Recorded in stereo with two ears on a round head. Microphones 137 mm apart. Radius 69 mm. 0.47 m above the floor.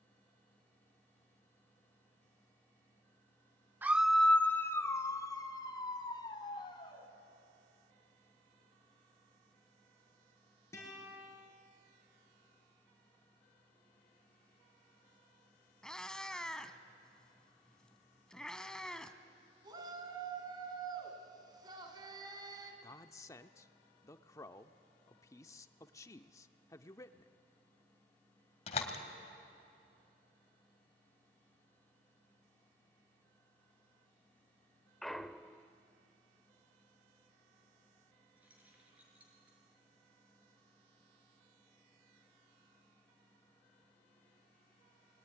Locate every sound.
3.8 s a scream: 15° right (ahead or behind), 0.8 m; by 7.0 s 30° left (ahead or behind), 3.5 m
10.7 s a guitar: 20° left (ahead or behind), 6.5 m
15.8 s a cat meowing: 5° left (ahead or behind), 1.1 m
19.6 s a shout: 25° right (ahead or behind), 3.5 m
22.8 s a man speaking: 20° left (ahead or behind), 0.7 m
28.7 s a door slam: 45° left (ahead or behind), 2 m
35.0 s a clunk: centre (ahead or behind), 0.6 m
38.4 s keys jangling: 10° right (ahead or behind), 5.5 m